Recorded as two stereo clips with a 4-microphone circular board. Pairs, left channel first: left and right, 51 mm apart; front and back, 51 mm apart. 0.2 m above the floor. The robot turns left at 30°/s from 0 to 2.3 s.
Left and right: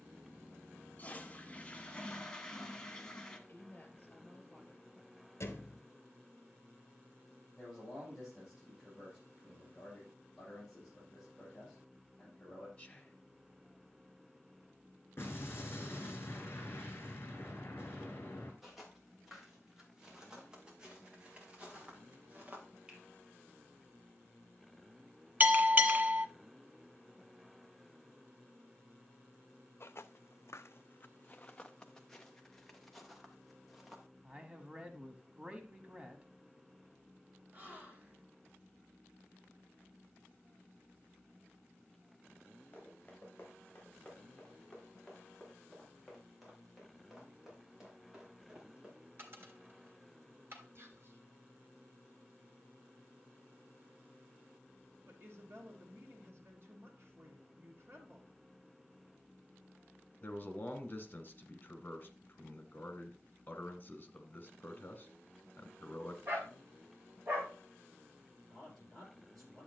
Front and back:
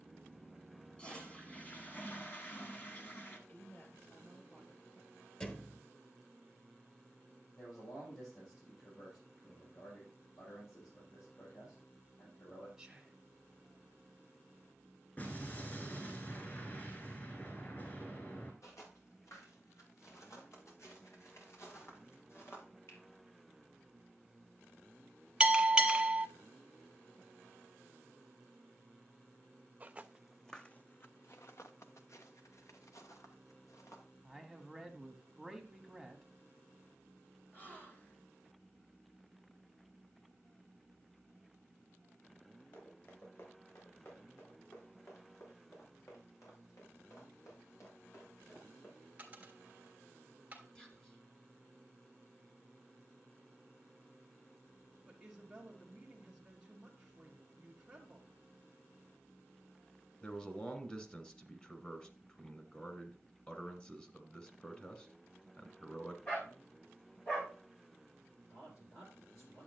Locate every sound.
1.0 s a toilet flushing: 60° left, 1.3 m; by 3.4 s 20° left, 1.3 m
3.5 s a woman speaking: 35° left, 3 m
5.4 s a thud: 70° left, 1.0 m
7.6 s a man speaking: straight ahead, 7.5 m
12.8 s whispering: 115° left, 1.1 m
15.2 s an explosion: 55° left, 2.5 m
18.6 s footsteps: 5° right, 4 m; by 22.6 s 35° right, 3.5 m
22.9 s a finger snap: 20° right, 3 m
25.4 s a bell: 120° right, 0.6 m
29.8 s footsteps: 120° left, 0.6 m; by 34.0 s straight ahead, 2 m
34.2 s a man speaking: 90° right, 1.1 m
37.5 s a gasp: 45° right, 2.5 m
42.7 s running footsteps: 35° left, 6 m; by 49.0 s 20° right, 6 m
49.2 s a dropped coin: 120° right, 1.6 m
50.8 s whispering: 70° right, 3 m
55.1 s a woman speaking: 90° right, 2 m
60.2 s a man speaking: 60° left, 1.6 m
66.3 s a dog barking: 45° right, 5.5 m
68.5 s a man speaking: 5° left, 4.5 m